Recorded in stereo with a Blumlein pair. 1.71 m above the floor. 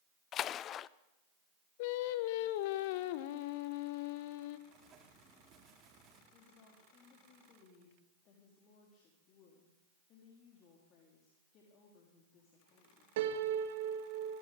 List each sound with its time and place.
0.3 s a splash: 30° left, 0.6 m
1.8 s singing: 50° left, 1.3 m
4.7 s writing: 25° right, 4 m
6.3 s a woman speaking: 35° left, 4 m
13.2 s a piano: 55° right, 2 m